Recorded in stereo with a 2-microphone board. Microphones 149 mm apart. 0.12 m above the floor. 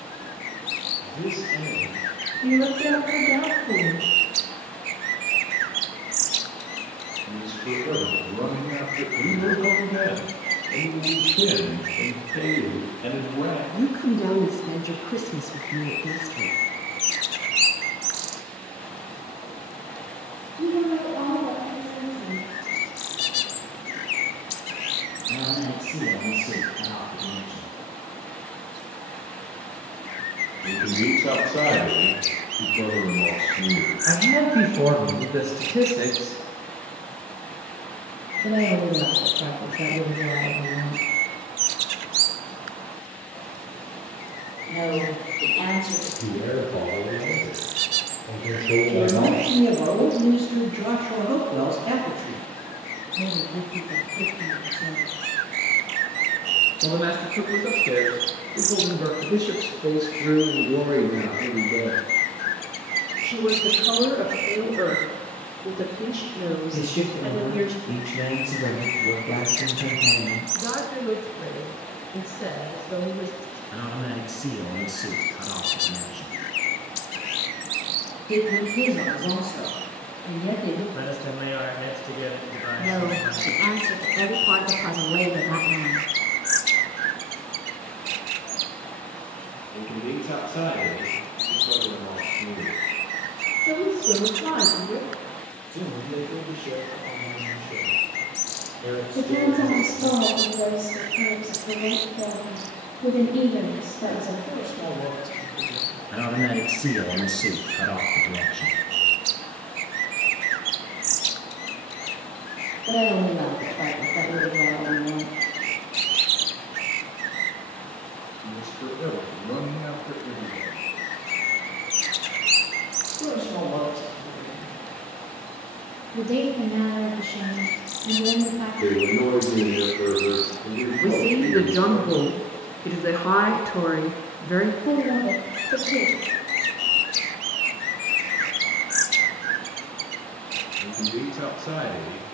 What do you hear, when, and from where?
1.0 s a man speaking: 60° left (ahead or behind), 2.5 m
2.4 s a woman speaking: 30° right (ahead or behind), 2.0 m
7.3 s a man speaking: 35° right (ahead or behind), 3 m
9.2 s a man speaking: 55° left (ahead or behind), 3 m
13.7 s a woman speaking: 20° left (ahead or behind), 1.1 m
20.6 s a woman speaking: 45° right (ahead or behind), 4 m
25.3 s a man speaking: 45° left (ahead or behind), 2.5 m
30.6 s a man speaking: 40° left (ahead or behind), 3 m
34.1 s a man speaking: 20° right (ahead or behind), 2 m
38.4 s a woman speaking: 60° right (ahead or behind), 2.5 m
44.7 s a woman speaking: 35° left (ahead or behind), 4.5 m
46.2 s a man speaking: 70° left (ahead or behind), 4 m
48.9 s a man speaking: 45° right (ahead or behind), 3 m
53.2 s a woman speaking: 40° left (ahead or behind), 3 m
56.8 s a man speaking: 30° right (ahead or behind), 1.5 m
59.2 s a man speaking: 25° right (ahead or behind), 1.9 m
63.2 s a woman speaking: 25° right (ahead or behind), 3 m
66.7 s a man speaking: 50° left (ahead or behind), 2.0 m
70.5 s a woman speaking: 15° left (ahead or behind), 1.6 m
73.7 s a man speaking: centre (ahead or behind), 1.2 m
78.3 s a woman speaking: 40° left (ahead or behind), 2.5 m
80.9 s a man speaking: 25° left (ahead or behind), 1.5 m
82.8 s a woman speaking: 15° right (ahead or behind), 1.2 m
89.7 s a man speaking: 65° left (ahead or behind), 2.5 m
93.6 s a woman speaking: 10° left (ahead or behind), 2.5 m
95.7 s a man speaking: 70° right (ahead or behind), 3 m
99.2 s a woman speaking: 55° left (ahead or behind), 3 m
104.5 s a man speaking: 35° left (ahead or behind), 3 m
106.1 s a man speaking: 5° left (ahead or behind), 1.4 m
112.9 s a woman speaking: 25° left (ahead or behind), 4 m
118.4 s a man speaking: 25° left (ahead or behind), 3 m
123.2 s a man speaking: 10° left (ahead or behind), 4 m
126.1 s a woman speaking: 40° right (ahead or behind), 2.5 m
128.8 s a man speaking: 55° left (ahead or behind), 4 m
131.0 s a woman speaking: 20° left (ahead or behind), 1.1 m
134.8 s a woman speaking: 60° left (ahead or behind), 4 m
140.8 s a man speaking: 30° right (ahead or behind), 1.5 m